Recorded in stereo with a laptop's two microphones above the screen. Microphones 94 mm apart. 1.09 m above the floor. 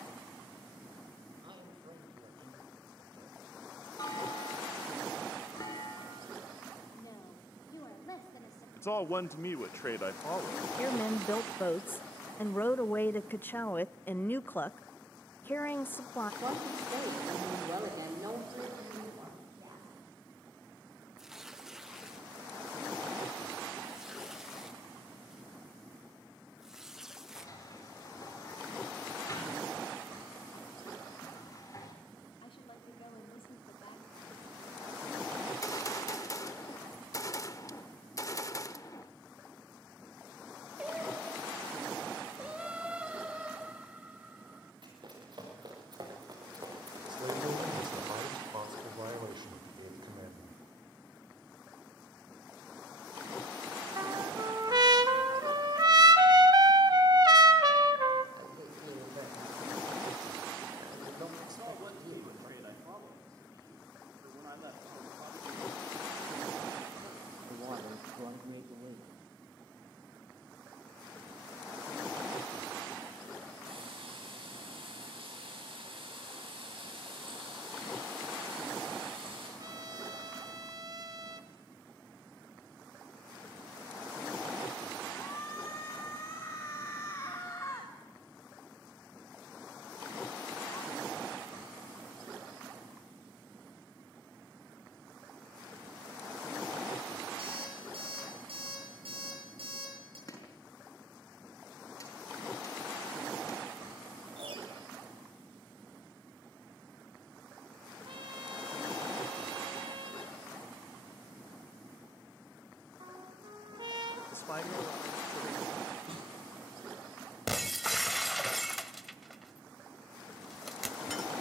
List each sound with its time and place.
1.4 s a man speaking: 60° right (ahead or behind), 4.5 m
4.0 s a clunk: 45° left (ahead or behind), 3.5 m
6.9 s a woman speaking: 40° left (ahead or behind), 3 m
8.8 s a man speaking: 30° left (ahead or behind), 0.6 m
10.8 s a woman speaking: 25° left (ahead or behind), 0.6 m
16.4 s a woman speaking: 40° right (ahead or behind), 4 m
18.5 s a woman speaking: 40° right (ahead or behind), 8 m
21.2 s tearing paper: 5° right (ahead or behind), 1.1 m
27.4 s a sliding door: 40° left (ahead or behind), 4.5 m
32.4 s a woman speaking: 70° left (ahead or behind), 2 m
35.5 s a gunshot: 40° left (ahead or behind), 1.0 m
40.8 s singing: 15° right (ahead or behind), 1.1 m
44.8 s running footsteps: 60° right (ahead or behind), 7.5 m; by 48.1 s 30° right (ahead or behind), 5.5 m
47.1 s a man speaking: 55° right (ahead or behind), 4 m
54.0 s a trumpet: 45° right (ahead or behind), 1.3 m
58.3 s a man speaking: 50° right (ahead or behind), 3.5 m
61.5 s a man speaking: 40° right (ahead or behind), 2.5 m
67.5 s a man speaking: 55° right (ahead or behind), 1.1 m
73.7 s frying: 85° right, 9.5 m
79.6 s a trumpet: 45° right (ahead or behind), 1.5 m
85.1 s a shout: 30° left (ahead or behind), 3 m
97.4 s an alarm clock: 80° right, 9 m
100.3 s chopping: 35° left (ahead or behind), 5 m
104.4 s a piano: 75° right (ahead or behind), 1.8 m
108.0 s a trumpet: 70° right (ahead or behind), 3 m
113.0 s a trumpet: 60° right (ahead or behind), 2.5 m
114.3 s a man speaking: 25° left (ahead or behind), 1.5 m
116.1 s a snare drum: 80° right, 6.5 m
117.5 s breaking glass: centre (ahead or behind), 1.3 m